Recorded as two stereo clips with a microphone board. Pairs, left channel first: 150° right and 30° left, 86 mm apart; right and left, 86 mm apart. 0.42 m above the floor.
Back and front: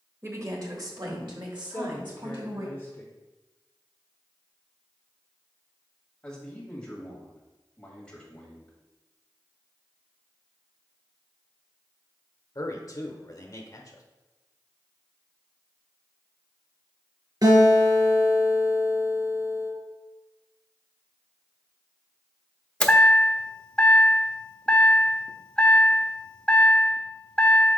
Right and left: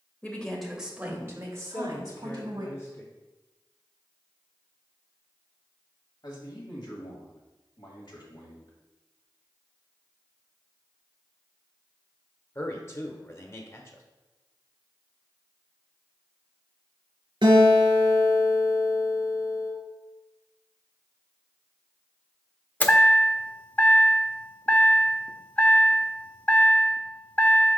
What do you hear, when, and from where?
0.2 s a woman speaking: 25° right, 1.3 m; by 2.7 s 60° left, 2.5 m
1.7 s a man speaking: 115° right, 1.0 m
6.2 s a man speaking: 70° right, 2.0 m
12.6 s a man speaking: 135° right, 1.0 m
17.4 s a guitar: 65° left, 2.5 m
22.8 s a chime: 100° right, 0.6 m